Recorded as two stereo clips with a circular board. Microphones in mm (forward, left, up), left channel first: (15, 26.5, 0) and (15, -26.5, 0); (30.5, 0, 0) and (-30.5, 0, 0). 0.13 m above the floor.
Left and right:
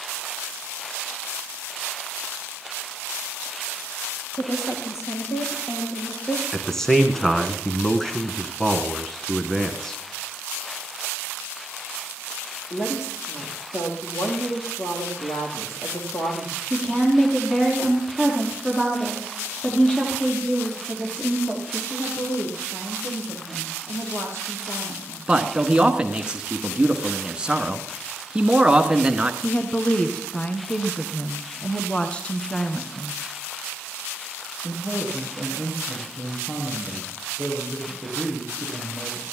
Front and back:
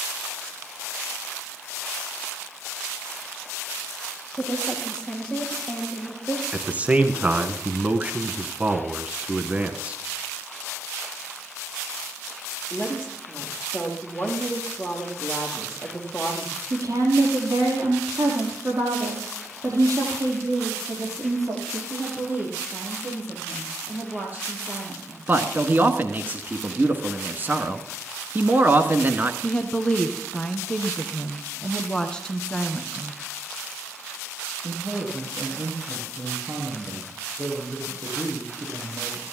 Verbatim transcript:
At the same time, he motioned his followers to advance. Ladislaus felt wonder-swallowed gladness at the thought of, "He can make it very unpleasant for Balder, but he shall pay due for this insult which he had believed fine things of him, and had watched him silently." But though he often makes his people beautiful in their sorrow, he more often than not he had believed fine things of him, and had watched him silently. Intelligence and insight being common, they were to the degree to them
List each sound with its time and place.
4.3 s a woman speaking: 80° left, 3.5 m
6.5 s a man speaking: 165° left, 1.1 m
12.7 s a woman speaking: 75° left, 4.5 m
16.7 s a woman speaking: 160° left, 5 m
21.9 s a woman speaking: 125° left, 4.5 m
25.3 s a man speaking: 150° right, 1.3 m
29.4 s a woman speaking: 60° left, 1.3 m
34.6 s a man speaking: 130° left, 5 m